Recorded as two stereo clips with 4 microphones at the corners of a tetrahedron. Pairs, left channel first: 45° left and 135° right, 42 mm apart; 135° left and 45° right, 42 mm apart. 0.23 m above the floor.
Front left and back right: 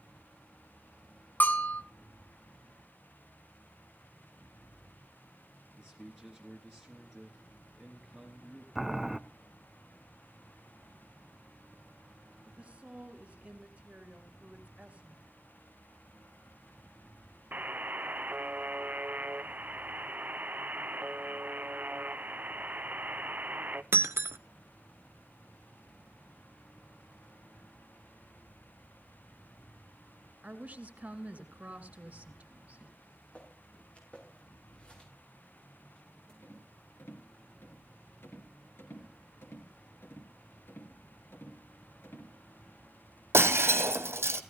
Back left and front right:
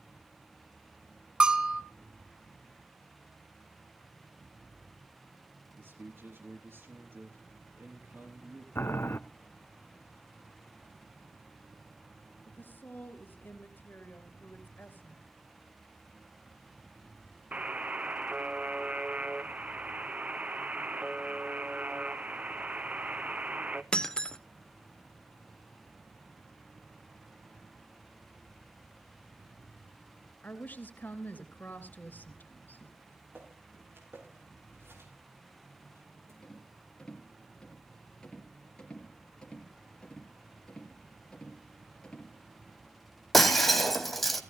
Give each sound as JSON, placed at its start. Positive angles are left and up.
{"t": 1.4, "sound": "a bell", "azimuth_deg": 15, "distance_m": 1.0}
{"t": 5.8, "sound": "a man speaking", "azimuth_deg": -50, "distance_m": 3.5}
{"t": 8.8, "sound": "boiling", "azimuth_deg": 140, "distance_m": 0.6}
{"t": 12.5, "sound": "a woman speaking", "azimuth_deg": 170, "distance_m": 3.0}
{"t": 17.5, "sound": "a buzzer", "azimuth_deg": -95, "distance_m": 0.7}
{"t": 23.9, "sound": "breaking glass", "azimuth_deg": -155, "distance_m": 0.7}
{"t": 30.4, "sound": "a woman speaking", "azimuth_deg": 170, "distance_m": 2.5}
{"t": 33.0, "sound": "footsteps", "azimuth_deg": -10, "distance_m": 7.5}
{"t": 36.4, "sound": "a rattle", "azimuth_deg": 65, "distance_m": 4.5}
{"t": 43.3, "sound": "breaking glass", "azimuth_deg": -140, "distance_m": 1.6}